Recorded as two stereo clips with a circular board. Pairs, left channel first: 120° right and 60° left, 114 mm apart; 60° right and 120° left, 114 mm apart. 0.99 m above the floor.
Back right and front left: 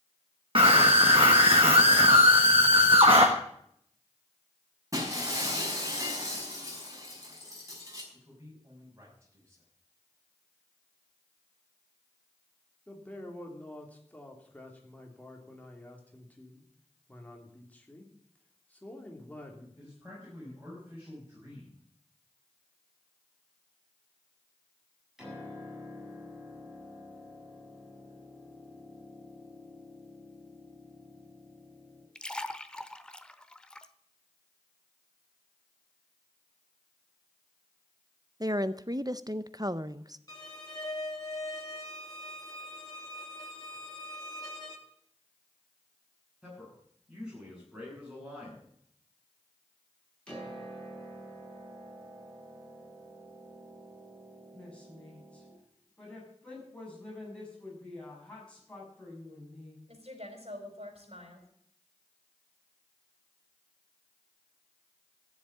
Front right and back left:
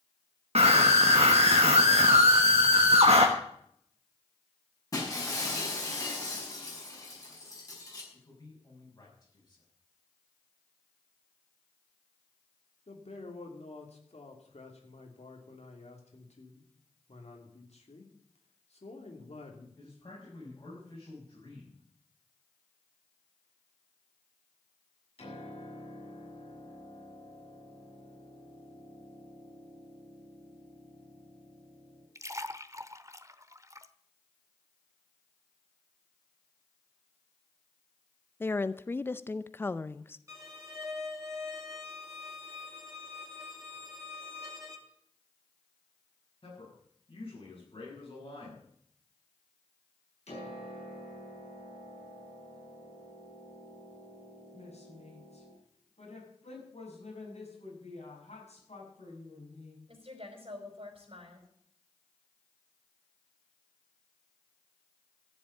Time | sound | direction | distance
0.6 | a scream | 95° left | 1.4 m
4.9 | breaking glass | straight ahead | 5 m
8.1 | a man speaking | 5° right | 6 m
12.9 | a man speaking | 45° right | 3 m
19.8 | a man speaking | 15° right | 7 m
25.2 | a piano | 25° right | 7.5 m
32.1 | a splash | 165° left | 0.7 m
38.4 | a woman speaking | 10° left | 0.5 m
40.3 | a violin | 175° right | 2.5 m
46.4 | a man speaking | 20° right | 8.5 m
50.3 | a piano | 40° right | 8 m
54.5 | a woman speaking | 40° right | 6.5 m
59.9 | a woman speaking | 85° left | 5 m